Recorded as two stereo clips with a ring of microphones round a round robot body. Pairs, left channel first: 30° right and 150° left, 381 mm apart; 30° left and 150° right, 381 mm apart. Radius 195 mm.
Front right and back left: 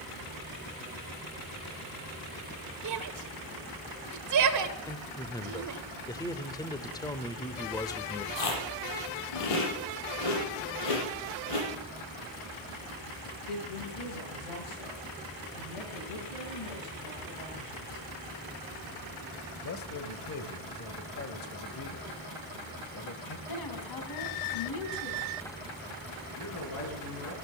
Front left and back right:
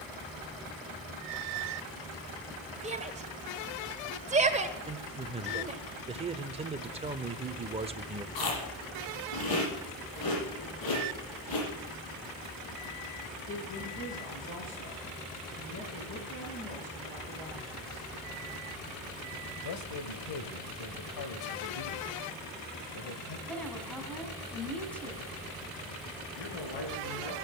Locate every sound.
2.8 s a shout: 145° left, 1.5 m
4.9 s a man speaking: 95° right, 0.9 m
8.3 s chewing: 5° right, 7 m
13.5 s a woman speaking: 30° right, 8.5 m
19.6 s a man speaking: 20° left, 1.4 m
23.5 s a woman speaking: 55° right, 3.5 m
26.4 s a man speaking: 20° left, 6 m